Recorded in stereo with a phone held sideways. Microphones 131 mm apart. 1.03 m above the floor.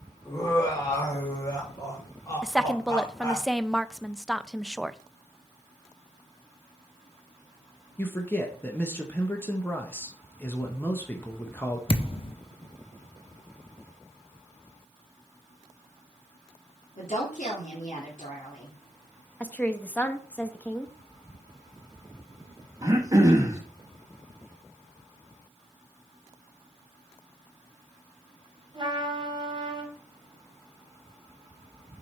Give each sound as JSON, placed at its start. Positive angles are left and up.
{"t": 0.2, "sound": "laughter", "side_deg": 25, "distance_m": 4.0}
{"t": 2.4, "sound": "a woman speaking", "side_deg": 0, "distance_m": 0.5}
{"t": 8.0, "sound": "a man speaking", "side_deg": 15, "distance_m": 1.4}
{"t": 11.9, "sound": "a thud", "side_deg": 45, "distance_m": 0.7}
{"t": 17.0, "sound": "a woman speaking", "side_deg": 75, "distance_m": 2.5}
{"t": 19.4, "sound": "a woman speaking", "side_deg": 10, "distance_m": 1.0}
{"t": 22.8, "sound": "throat clearing", "side_deg": -25, "distance_m": 1.6}
{"t": 28.7, "sound": "a trumpet", "side_deg": -35, "distance_m": 2.5}